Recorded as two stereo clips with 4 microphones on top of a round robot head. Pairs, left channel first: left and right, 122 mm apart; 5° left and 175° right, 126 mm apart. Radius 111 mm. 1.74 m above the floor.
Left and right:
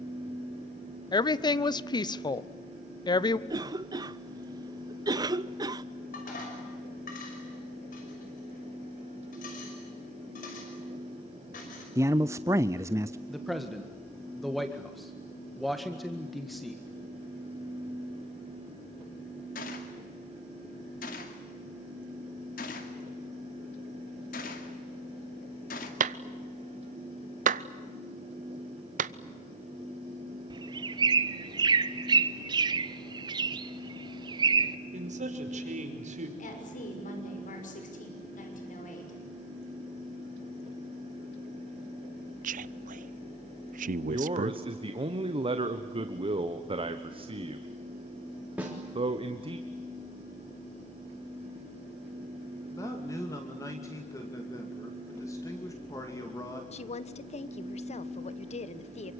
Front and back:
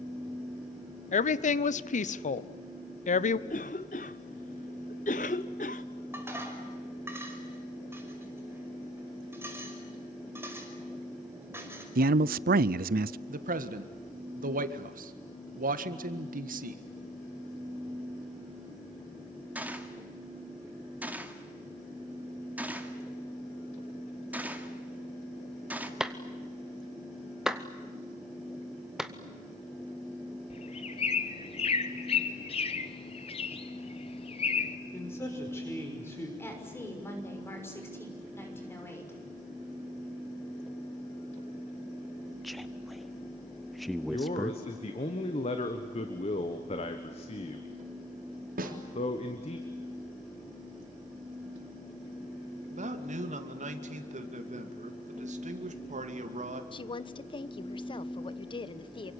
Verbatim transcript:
Everything was peaceful. Every The animal sprang at his master. The President, the White House, Washington, D C In such a chain to... At sea, Monday, March sixteenth, nineteen oh eight. Gently, she whispered. Yours is the only letter of goodwill that I've received. Though indeed... About noon on the nineteenth of November, a distinguished party arrived. She wants to thank you herself for what you did in the theater.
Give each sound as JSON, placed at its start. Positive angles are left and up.
{"t": 1.1, "sound": "a woman speaking", "azimuth_deg": 35, "distance_m": 1.0}
{"t": 3.5, "sound": "a cough", "azimuth_deg": -40, "distance_m": 0.6}
{"t": 6.1, "sound": "dishes clattering", "azimuth_deg": 115, "distance_m": 5.5}
{"t": 11.9, "sound": "a man speaking", "azimuth_deg": -165, "distance_m": 0.5}
{"t": 13.3, "sound": "a man speaking", "azimuth_deg": 180, "distance_m": 1.7}
{"t": 19.6, "sound": "a gunshot", "azimuth_deg": 110, "distance_m": 2.5}
{"t": 26.0, "sound": "a clap", "azimuth_deg": -85, "distance_m": 0.6}
{"t": 30.5, "sound": "a bird", "azimuth_deg": -50, "distance_m": 0.6}
{"t": 34.9, "sound": "a man speaking", "azimuth_deg": -70, "distance_m": 5.0}
{"t": 36.4, "sound": "a woman speaking", "azimuth_deg": 80, "distance_m": 6.0}
{"t": 42.4, "sound": "a man speaking", "azimuth_deg": -85, "distance_m": 0.5}
{"t": 44.1, "sound": "a man speaking", "azimuth_deg": -45, "distance_m": 1.5}
{"t": 48.6, "sound": "a snare drum", "azimuth_deg": -170, "distance_m": 3.5}
{"t": 52.7, "sound": "a man speaking", "azimuth_deg": 160, "distance_m": 2.5}
{"t": 56.7, "sound": "a woman speaking", "azimuth_deg": 60, "distance_m": 1.3}